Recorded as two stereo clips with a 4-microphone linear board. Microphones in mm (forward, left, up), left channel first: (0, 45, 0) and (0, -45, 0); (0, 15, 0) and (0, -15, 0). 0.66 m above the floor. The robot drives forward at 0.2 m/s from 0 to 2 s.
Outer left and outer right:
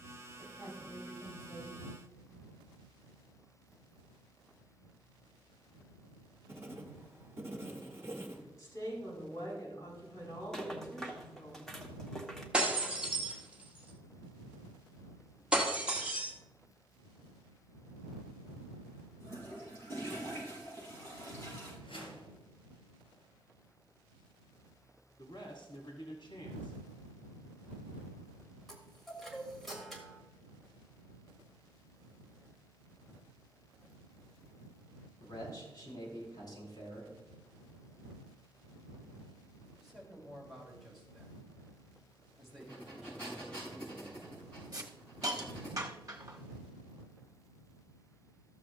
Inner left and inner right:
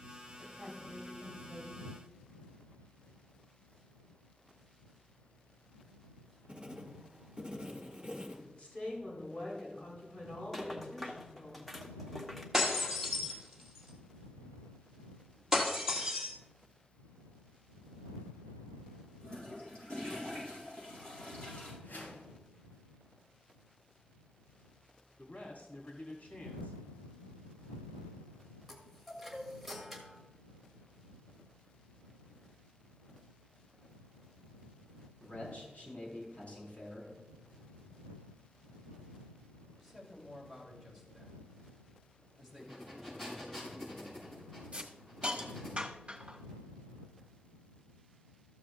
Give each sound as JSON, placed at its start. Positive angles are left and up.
{"t": 0.4, "sound": "a woman speaking", "side_deg": 60, "distance_m": 4.0}
{"t": 6.5, "sound": "writing", "side_deg": -30, "distance_m": 1.3}
{"t": 8.6, "sound": "a woman speaking", "side_deg": 35, "distance_m": 5.5}
{"t": 10.5, "sound": "a rattle", "side_deg": 5, "distance_m": 1.3}
{"t": 12.5, "sound": "breaking glass", "side_deg": -10, "distance_m": 2.0}
{"t": 19.2, "sound": "a toilet flushing", "side_deg": 25, "distance_m": 5.5}
{"t": 21.8, "sound": "a whoosh", "side_deg": 70, "distance_m": 2.5}
{"t": 25.2, "sound": "a man speaking", "side_deg": 60, "distance_m": 1.8}
{"t": 28.7, "sound": "a chime", "side_deg": 0, "distance_m": 1.6}
{"t": 35.2, "sound": "a man speaking", "side_deg": 45, "distance_m": 4.5}
{"t": 39.8, "sound": "a man speaking", "side_deg": 0, "distance_m": 3.0}
{"t": 42.6, "sound": "breathing", "side_deg": 15, "distance_m": 6.0}
{"t": 44.7, "sound": "a hiss", "side_deg": -40, "distance_m": 1.3}